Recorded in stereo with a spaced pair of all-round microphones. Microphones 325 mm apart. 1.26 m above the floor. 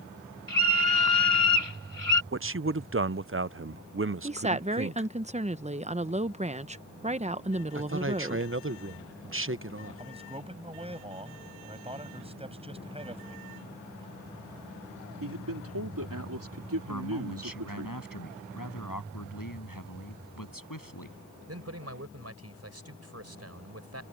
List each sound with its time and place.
0.5 s a scream: 85° left; by 2.2 s 75° left (ahead or behind)
2.3 s a man speaking: 40° right (ahead or behind)
4.2 s a woman speaking: 20° right (ahead or behind)
7.8 s a man speaking: 40° right (ahead or behind)
10.0 s a man speaking: 20° right (ahead or behind)
15.2 s a man speaking: 80° right
16.9 s a man speaking: 80° left
21.5 s a man speaking: 50° right (ahead or behind)